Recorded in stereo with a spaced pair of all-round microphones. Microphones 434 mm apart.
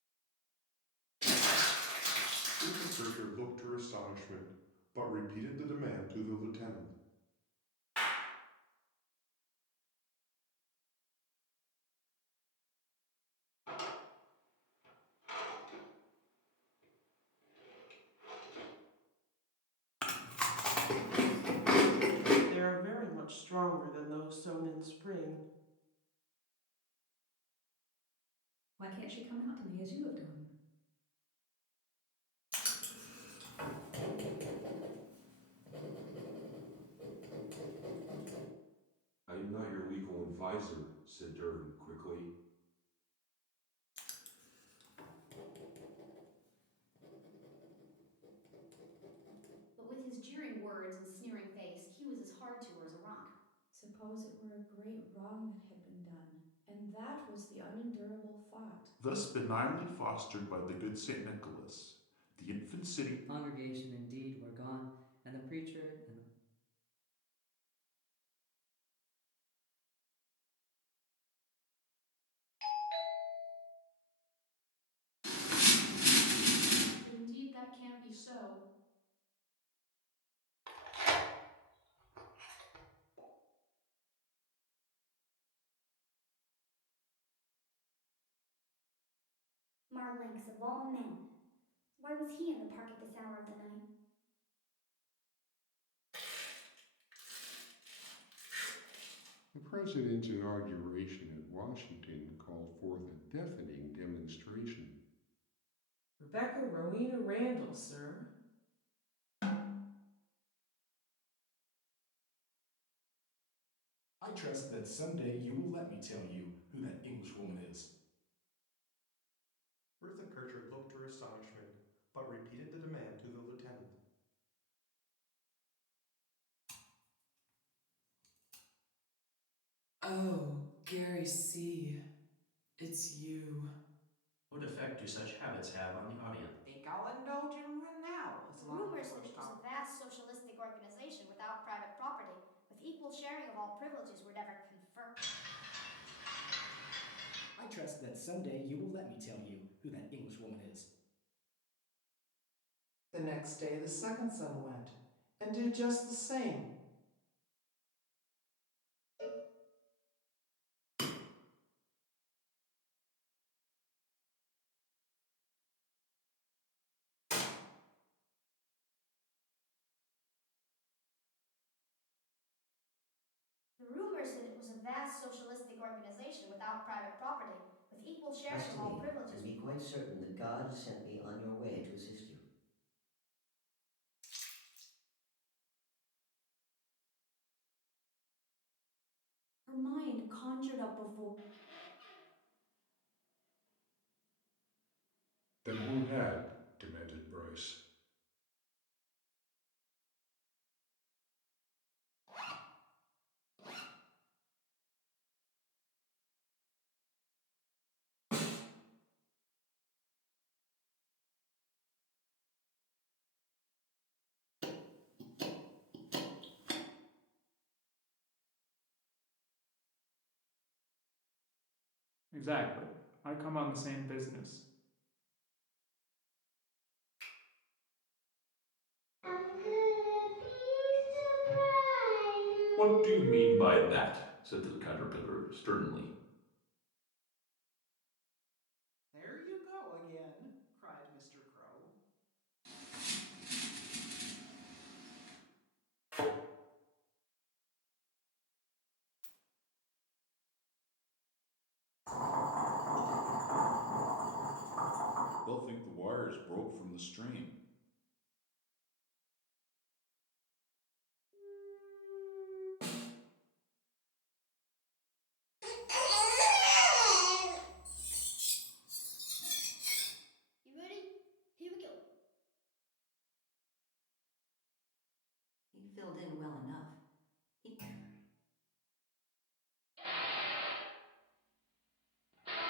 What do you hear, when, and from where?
1.2 s crumpling: 15° right (ahead or behind), 1.9 m
2.6 s a man speaking: 20° right (ahead or behind), 0.8 m
8.0 s a clap: 5° left (ahead or behind), 0.8 m
13.7 s a drawer: 40° left (ahead or behind), 1.2 m
20.0 s chewing: centre (ahead or behind), 0.7 m
22.5 s a woman speaking: 65° right (ahead or behind), 0.9 m
28.8 s a woman speaking: 50° right (ahead or behind), 1.5 m
32.5 s writing: 5° right (ahead or behind), 1.3 m
39.3 s a man speaking: 10° left (ahead or behind), 2.0 m
44.0 s writing: 25° left (ahead or behind), 0.6 m
49.8 s a woman speaking: 20° right (ahead or behind), 1.7 m
53.7 s a woman speaking: 15° left (ahead or behind), 1.0 m
59.0 s a man speaking: 45° left (ahead or behind), 0.6 m
63.3 s a man speaking: 25° right (ahead or behind), 0.5 m
72.6 s a doorbell: 50° left (ahead or behind), 1.3 m
75.2 s a bird: 40° left (ahead or behind), 1.1 m
77.0 s a woman speaking: 50° left (ahead or behind), 1.1 m
80.7 s tearing paper: 40° right (ahead or behind), 0.5 m
83.2 s a pop: 25° left (ahead or behind), 1.8 m
89.9 s a woman speaking: 15° right (ahead or behind), 1.3 m
96.1 s crushing: 30° right (ahead or behind), 0.9 m
99.5 s a man speaking: 65° left (ahead or behind), 0.5 m
106.2 s a woman speaking: 75° left (ahead or behind), 0.8 m
109.4 s a snare drum: 25° left (ahead or behind), 0.9 m
114.2 s a man speaking: 70° left (ahead or behind), 1.0 m
120.0 s a man speaking: 55° left (ahead or behind), 0.8 m
126.7 s scissors: 60° right (ahead or behind), 1.2 m
130.0 s a woman speaking: 45° right (ahead or behind), 1.2 m
134.5 s a man speaking: 60° left (ahead or behind), 1.4 m
136.7 s a woman speaking: 40° right (ahead or behind), 0.9 m
138.6 s a woman speaking: 55° left (ahead or behind), 0.8 m
145.2 s a chime: 20° left (ahead or behind), 1.8 m
147.6 s a man speaking: 25° left (ahead or behind), 0.5 m
153.1 s a woman speaking: 15° right (ahead or behind), 1.2 m
159.2 s a cowbell: 10° left (ahead or behind), 1.6 m
161.0 s breaking glass: 20° right (ahead or behind), 1.4 m
167.3 s a gunshot: 15° left (ahead or behind), 1.1 m
173.8 s a woman speaking: 85° left, 1.5 m
178.5 s a man speaking: 5° right (ahead or behind), 1.7 m
184.2 s a splash: 25° left (ahead or behind), 0.6 m
189.7 s a woman speaking: 45° right (ahead or behind), 1.5 m
191.4 s a squeak: 30° left (ahead or behind), 0.7 m
195.7 s a man speaking: 15° right (ahead or behind), 0.8 m
202.3 s a zipper: 10° left (ahead or behind), 0.5 m
208.3 s a snare drum: 5° left (ahead or behind), 1.9 m
214.6 s ticking: 30° right (ahead or behind), 0.5 m
222.3 s a woman speaking: 5° right (ahead or behind), 0.6 m
227.2 s a finger snap: 30° left (ahead or behind), 1.5 m
229.2 s singing: 5° left (ahead or behind), 1.8 m
232.8 s a man speaking: 40° left (ahead or behind), 1.0 m
239.1 s a woman speaking: 50° right (ahead or behind), 0.7 m
242.7 s a bird: 60° right (ahead or behind), 1.0 m
246.1 s a thud: 5° right (ahead or behind), 1.0 m
249.2 s a ringtone: centre (ahead or behind), 0.8 m
252.1 s boiling: 5° left (ahead or behind), 1.9 m
255.5 s a man speaking: 20° left (ahead or behind), 0.5 m
261.3 s a clunk: 15° right (ahead or behind), 0.8 m
262.8 s a snare drum: 25° right (ahead or behind), 0.9 m
265.6 s a baby crying: 25° left (ahead or behind), 0.8 m
267.9 s cutlery clinking: 55° left (ahead or behind), 1.5 m
270.6 s a child speaking: 20° right (ahead or behind), 0.8 m
275.7 s a woman speaking: 25° left (ahead or behind), 1.0 m
277.8 s a clunk: 35° left (ahead or behind), 1.9 m
280.0 s dishes clattering: 15° right (ahead or behind), 0.9 m